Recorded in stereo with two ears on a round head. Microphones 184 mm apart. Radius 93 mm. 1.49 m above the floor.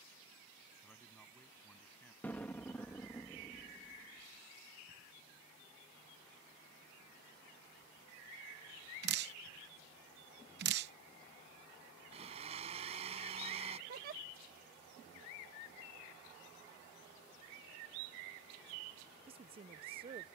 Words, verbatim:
but I did not wait for one to camp. This would seem absurd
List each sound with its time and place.
0.8 s a man speaking: 5° left (ahead or behind)
2.2 s an explosion: 10° left (ahead or behind)
9.0 s dripping: 50° right (ahead or behind)
12.1 s a blender: 30° right (ahead or behind)
13.9 s a giggle: 45° right (ahead or behind)
19.3 s a woman speaking: 25° right (ahead or behind)